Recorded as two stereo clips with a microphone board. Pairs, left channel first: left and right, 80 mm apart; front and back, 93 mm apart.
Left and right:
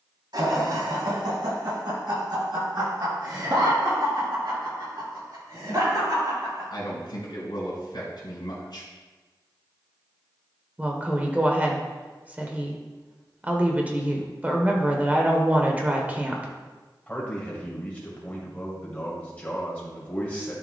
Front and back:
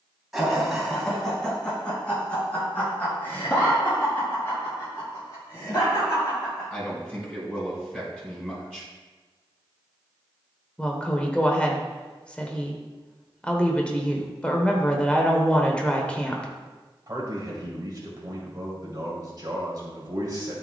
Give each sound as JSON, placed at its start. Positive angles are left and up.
{"t": 0.3, "sound": "laughter", "azimuth_deg": -95, "distance_m": 2.5}
{"t": 6.7, "sound": "a man speaking", "azimuth_deg": 95, "distance_m": 2.5}
{"t": 10.8, "sound": "a woman speaking", "azimuth_deg": -60, "distance_m": 1.0}
{"t": 17.1, "sound": "a man speaking", "azimuth_deg": 155, "distance_m": 2.0}